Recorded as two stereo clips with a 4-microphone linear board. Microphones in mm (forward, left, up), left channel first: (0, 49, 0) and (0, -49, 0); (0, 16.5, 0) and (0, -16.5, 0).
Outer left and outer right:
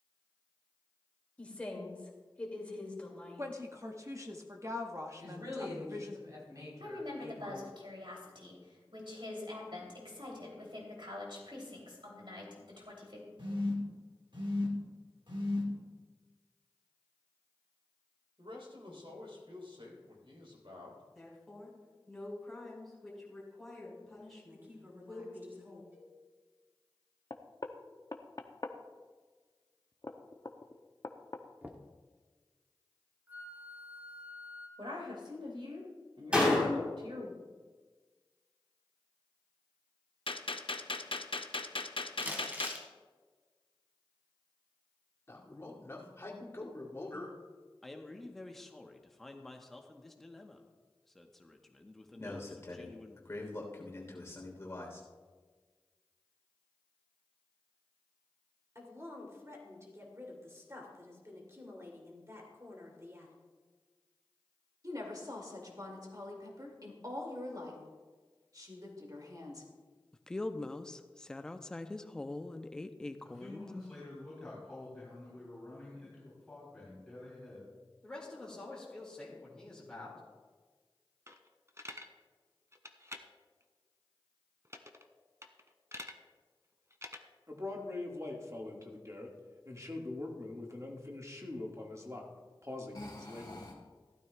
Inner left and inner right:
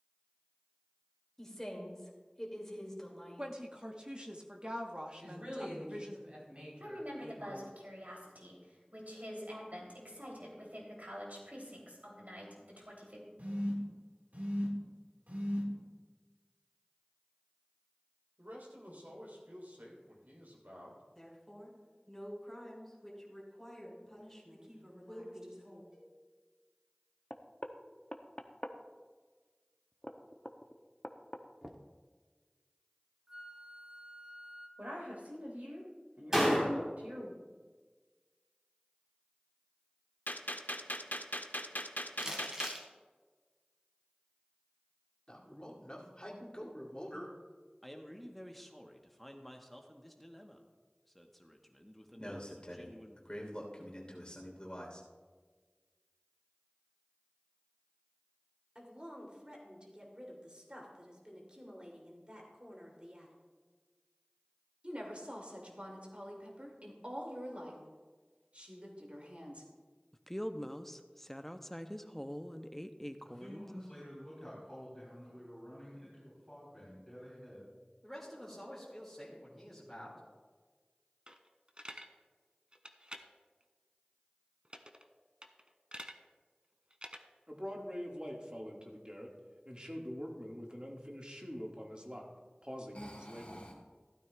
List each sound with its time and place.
1.4 s a woman speaking: 15° left (ahead or behind), 2.5 m
3.4 s a woman speaking: 35° right (ahead or behind), 1.0 m
5.2 s a woman speaking: 40° right (ahead or behind), 4 m
6.8 s a woman speaking: 65° right (ahead or behind), 3 m
13.4 s a phone buzzing: 65° right (ahead or behind), 1.7 m
18.4 s a man speaking: 75° right (ahead or behind), 3.5 m
21.1 s a woman speaking: 5° left (ahead or behind), 5 m
24.5 s a woman speaking: 25° right (ahead or behind), 2 m
25.9 s a cowbell: 25° right (ahead or behind), 2 m
27.3 s knocking: 40° left (ahead or behind), 0.6 m
31.6 s knocking: 15° right (ahead or behind), 0.8 m
33.3 s a flute: 20° right (ahead or behind), 1.5 m
34.8 s a woman speaking: 65° right (ahead or behind), 3.5 m
36.3 s a door slam: 10° right (ahead or behind), 4 m
40.3 s a gunshot: 70° left (ahead or behind), 0.6 m
42.2 s crumpling: 20° right (ahead or behind), 1.9 m
45.3 s a man speaking: 30° left (ahead or behind), 2 m
47.8 s a man speaking: 5° left (ahead or behind), 0.9 m
52.2 s a man speaking: 30° left (ahead or behind), 3 m
58.8 s a woman speaking: 30° right (ahead or behind), 2.5 m
64.8 s a woman speaking: 45° right (ahead or behind), 2 m
70.1 s a woman speaking: 10° left (ahead or behind), 0.5 m
73.2 s a man speaking: 5° left (ahead or behind), 4 m
78.0 s a man speaking: 10° left (ahead or behind), 2 m
81.3 s a dropped coin: 30° right (ahead or behind), 0.7 m
87.5 s a man speaking: 35° right (ahead or behind), 1.6 m
93.0 s snoring: 45° left (ahead or behind), 1.9 m